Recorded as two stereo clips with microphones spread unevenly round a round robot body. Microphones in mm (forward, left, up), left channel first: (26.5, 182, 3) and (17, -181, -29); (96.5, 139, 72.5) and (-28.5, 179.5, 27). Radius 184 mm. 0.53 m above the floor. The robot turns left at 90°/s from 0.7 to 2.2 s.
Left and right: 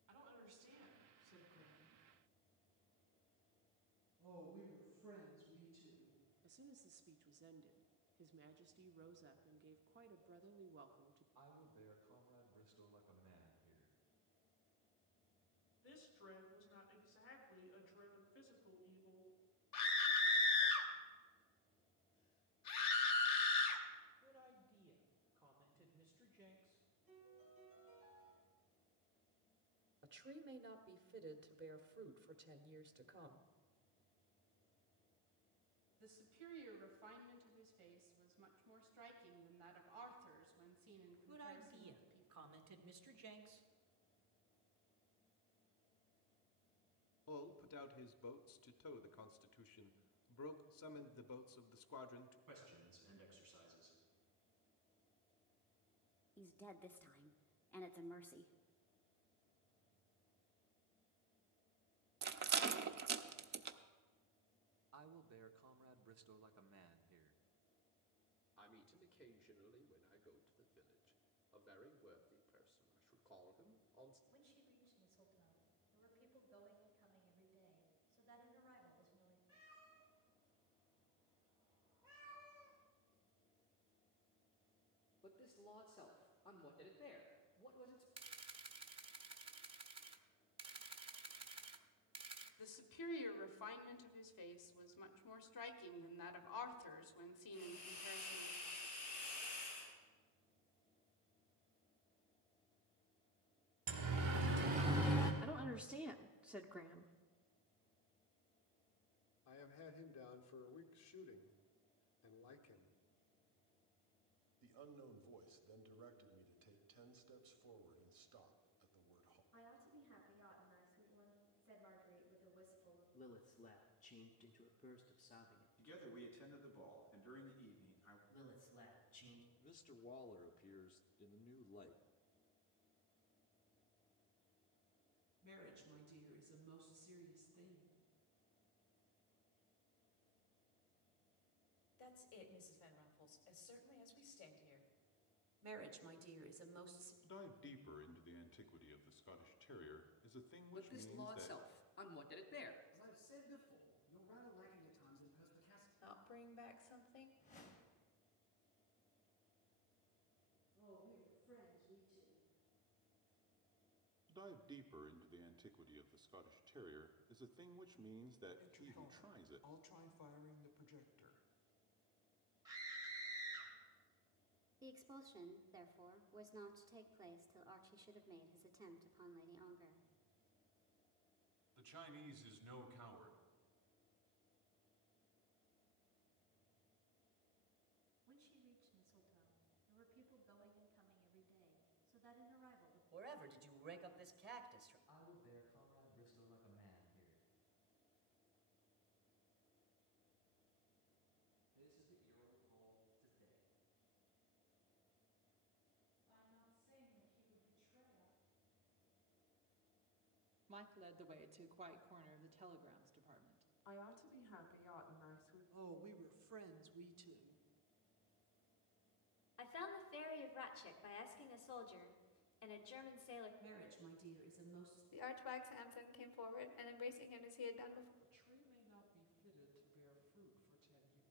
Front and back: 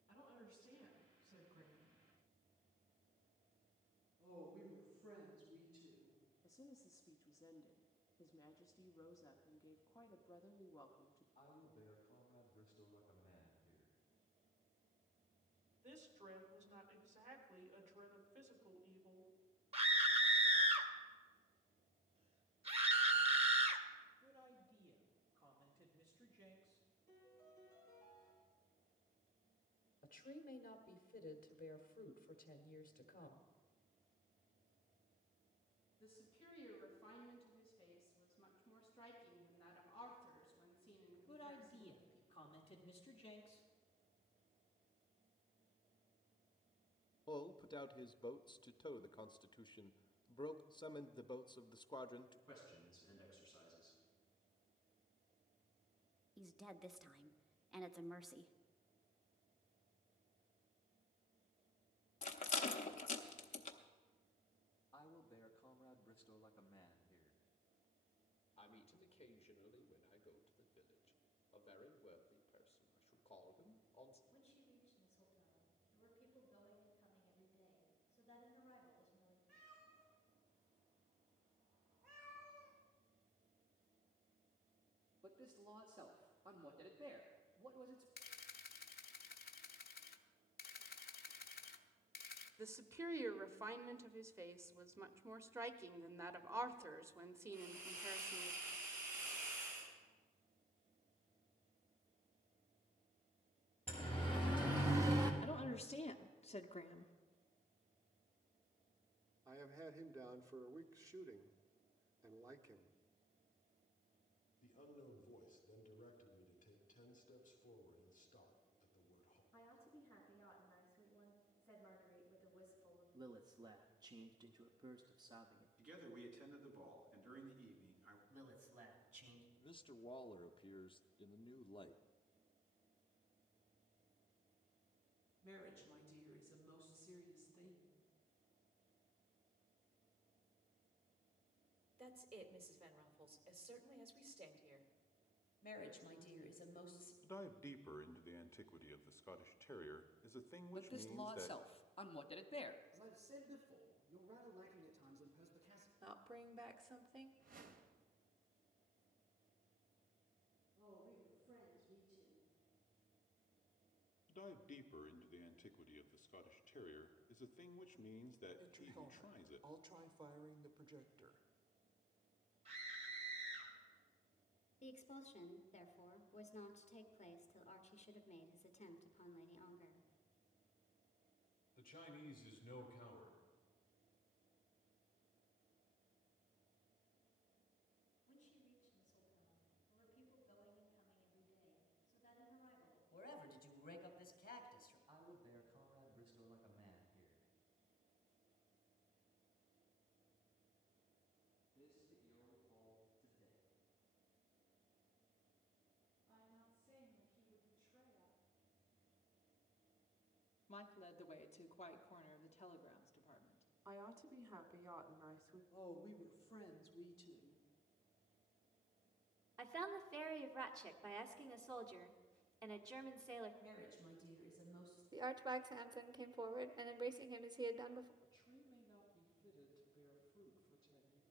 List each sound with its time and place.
0.1 s a woman speaking: 80° right, 4 m; by 2.0 s 165° left, 4 m
4.2 s a woman speaking: 175° right, 9.5 m
6.4 s a woman speaking: 95° right, 0.8 m
11.3 s a man speaking: 80° right, 2 m
15.8 s a woman speaking: 150° left, 3 m
19.7 s a scream: 135° left, 2 m
24.2 s a man speaking: 170° right, 1.7 m
27.1 s a piano: 145° right, 5 m
30.0 s a woman speaking: 35° right, 1.4 m
36.0 s a woman speaking: 110° right, 2.5 m
41.3 s a man speaking: 85° right, 1.6 m
47.3 s a man speaking: 50° left, 0.8 m
52.5 s a man speaking: 130° right, 4.5 m
56.4 s a woman speaking: straight behind, 0.7 m
62.2 s a rattle: 45° right, 0.6 m
64.9 s a man speaking: 105° right, 1.0 m
68.6 s a man speaking: 15° right, 1.3 m
74.3 s a woman speaking: 105° right, 7 m
79.5 s a cat meowing: 170° right, 8 m
85.2 s a man speaking: 165° left, 1.4 m
88.2 s a camera shutter: 20° right, 0.7 m
92.6 s a woman speaking: 115° left, 1.3 m
97.5 s a hiss: 160° left, 4 m
103.9 s a siren: 110° right, 2 m; by 105.3 s 165° left, 1.6 m
105.4 s a woman speaking: 15° right, 0.8 m
109.5 s a man speaking: 130° left, 1.3 m
114.6 s a man speaking: 65° right, 2 m
119.5 s a woman speaking: 150° right, 5.5 m
123.1 s a man speaking: 160° left, 0.9 m
125.8 s a man speaking: 175° left, 4 m
128.3 s a man speaking: 160° left, 4 m
129.6 s a man speaking: 35° left, 0.7 m
135.4 s a woman speaking: 155° right, 6 m
142.0 s a woman speaking: 145° left, 2.5 m
145.6 s a woman speaking: 45° right, 2.5 m
147.2 s a man speaking: 75° left, 1.0 m
150.8 s a man speaking: 30° left, 1.1 m
152.9 s a man speaking: 130° left, 8 m
156.0 s a woman speaking: 140° left, 1.5 m
157.4 s a whoosh: 160° left, 1.0 m
160.8 s a woman speaking: straight behind, 6 m
164.3 s a man speaking: 25° right, 0.9 m
168.6 s a woman speaking: 125° left, 1.4 m
172.7 s a scream: 170° right, 2.0 m
174.8 s a woman speaking: 25° right, 1.2 m
181.8 s a man speaking: 55° right, 2.5 m
188.3 s a woman speaking: 80° right, 4 m
193.1 s a man speaking: 35° right, 1.9 m
195.1 s a man speaking: 130° left, 3 m
201.7 s a man speaking: 110° right, 4.5 m
206.3 s a woman speaking: 155° right, 9.5 m
210.7 s a woman speaking: 40° right, 0.9 m
213.8 s a woman speaking: 115° left, 1.9 m
215.7 s a woman speaking: 95° right, 1.2 m
219.6 s a woman speaking: 140° left, 1.5 m
223.6 s a woman speaking: 140° right, 2.5 m
225.1 s a woman speaking: 120° left, 1.3 m
228.2 s a woman speaking: 130° right, 4 m